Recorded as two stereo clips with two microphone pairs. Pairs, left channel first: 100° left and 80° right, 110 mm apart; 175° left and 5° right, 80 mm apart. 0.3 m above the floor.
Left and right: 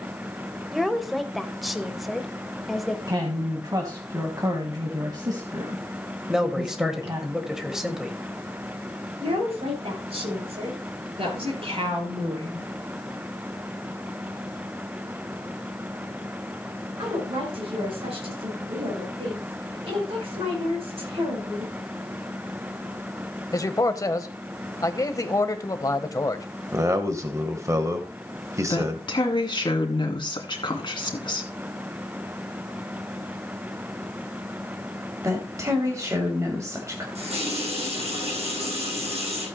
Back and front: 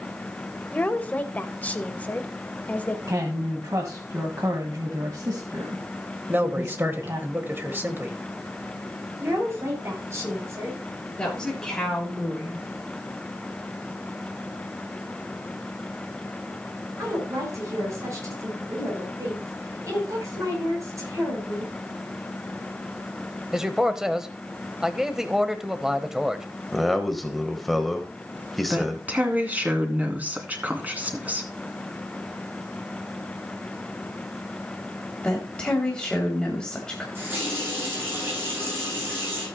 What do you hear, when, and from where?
0.7 s a woman speaking: 170° right, 1.0 m
3.1 s a woman speaking: 35° right, 1.5 m
6.3 s a man speaking: straight ahead, 1.4 m
9.2 s a woman speaking: 60° right, 5.5 m
11.2 s a woman speaking: 105° right, 5.5 m
17.0 s a woman speaking: 50° right, 6.5 m
23.5 s a man speaking: 75° left, 1.0 m
26.7 s a man speaking: 95° right, 1.1 m
28.7 s a woman speaking: 60° left, 2.5 m
35.2 s a woman speaking: 115° right, 1.8 m
37.1 s a running tap: 65° right, 10 m